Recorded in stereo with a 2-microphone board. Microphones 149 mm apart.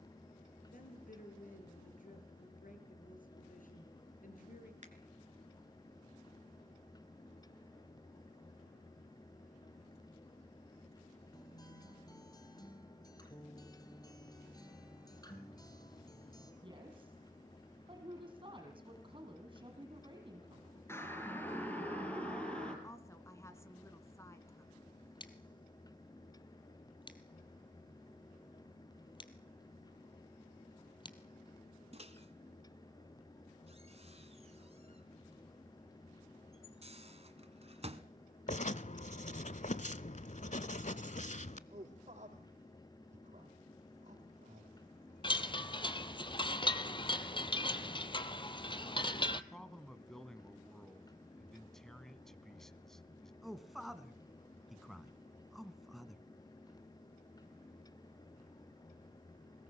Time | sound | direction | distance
0.7 | a woman speaking | 65° left (ahead or behind) | 4 m
4.8 | a finger snap | 55° right (ahead or behind) | 2.5 m
11.3 | a guitar | 25° left (ahead or behind) | 2.5 m
16.6 | a woman speaking | 35° right (ahead or behind) | 6.5 m
20.9 | a siren | 15° left (ahead or behind) | 3 m
22.8 | a woman speaking | 20° left (ahead or behind) | 1.5 m
25.2 | scissors | 30° left (ahead or behind) | 1.5 m
31.9 | a microwave | 45° right (ahead or behind) | 1.2 m
38.5 | writing | 55° left (ahead or behind) | 0.6 m
41.7 | a man speaking | 50° right (ahead or behind) | 5.5 m
45.2 | a chime | 35° left (ahead or behind) | 0.8 m
49.5 | a man speaking | centre (ahead or behind) | 1.1 m
53.4 | a man speaking | centre (ahead or behind) | 1.2 m